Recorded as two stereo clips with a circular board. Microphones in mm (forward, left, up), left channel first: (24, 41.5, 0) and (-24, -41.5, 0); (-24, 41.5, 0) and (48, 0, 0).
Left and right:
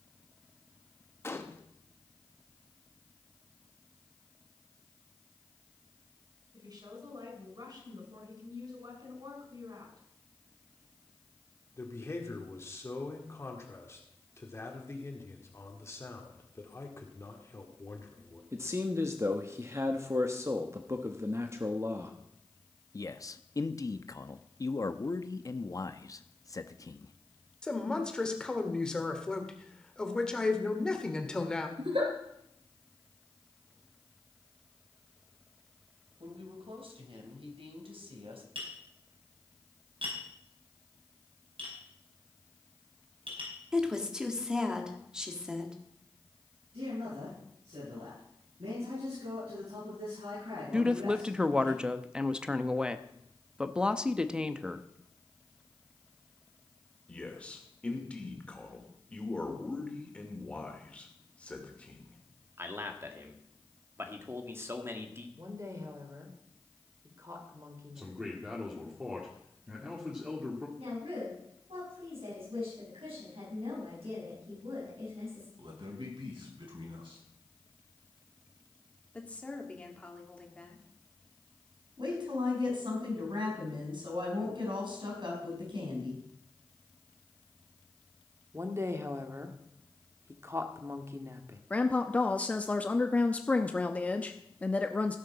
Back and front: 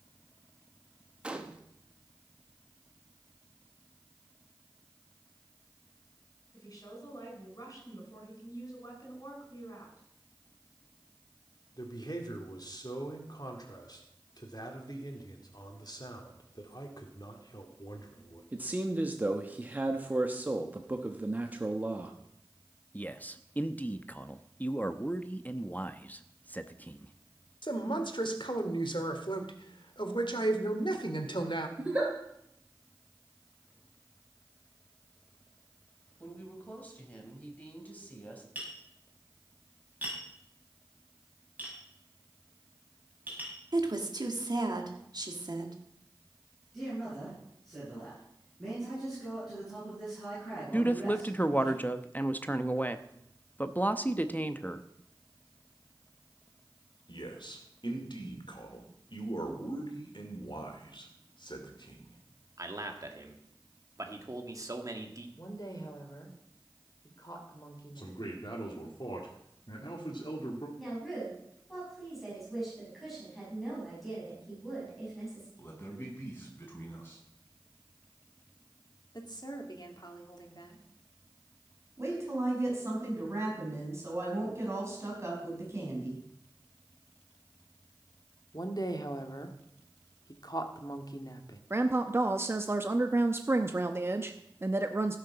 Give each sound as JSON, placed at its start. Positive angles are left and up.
{"t": 1.2, "sound": "a gunshot", "azimuth_deg": 35, "distance_m": 1.1}
{"t": 6.5, "sound": "a woman speaking", "azimuth_deg": -160, "distance_m": 5.0}
{"t": 11.8, "sound": "a man speaking", "azimuth_deg": 120, "distance_m": 1.8}
{"t": 18.5, "sound": "a man speaking", "azimuth_deg": -85, "distance_m": 0.9}
{"t": 22.9, "sound": "a man speaking", "azimuth_deg": 90, "distance_m": 0.6}
{"t": 27.6, "sound": "a man speaking", "azimuth_deg": 140, "distance_m": 1.7}
{"t": 31.8, "sound": "a giggle", "azimuth_deg": -105, "distance_m": 4.0}
{"t": 36.2, "sound": "a woman speaking", "azimuth_deg": -140, "distance_m": 3.5}
{"t": 38.5, "sound": "tapping", "azimuth_deg": -100, "distance_m": 5.0}
{"t": 43.7, "sound": "a woman speaking", "azimuth_deg": -40, "distance_m": 1.8}
{"t": 46.7, "sound": "a man speaking", "azimuth_deg": -120, "distance_m": 8.5}
{"t": 50.7, "sound": "a woman speaking", "azimuth_deg": 175, "distance_m": 0.7}
{"t": 57.1, "sound": "a man speaking", "azimuth_deg": 135, "distance_m": 2.5}
{"t": 62.6, "sound": "a man speaking", "azimuth_deg": -65, "distance_m": 1.7}
{"t": 65.4, "sound": "a woman speaking", "azimuth_deg": -170, "distance_m": 3.0}
{"t": 68.0, "sound": "a man speaking", "azimuth_deg": 165, "distance_m": 1.8}
{"t": 70.8, "sound": "a woman speaking", "azimuth_deg": -120, "distance_m": 6.0}
{"t": 75.6, "sound": "a man speaking", "azimuth_deg": -145, "distance_m": 5.0}
{"t": 79.1, "sound": "a woman speaking", "azimuth_deg": 135, "distance_m": 1.9}
{"t": 82.0, "sound": "a woman speaking", "azimuth_deg": -85, "distance_m": 5.0}
{"t": 88.5, "sound": "a woman speaking", "azimuth_deg": 180, "distance_m": 1.3}
{"t": 91.7, "sound": "a woman speaking", "azimuth_deg": -5, "distance_m": 0.7}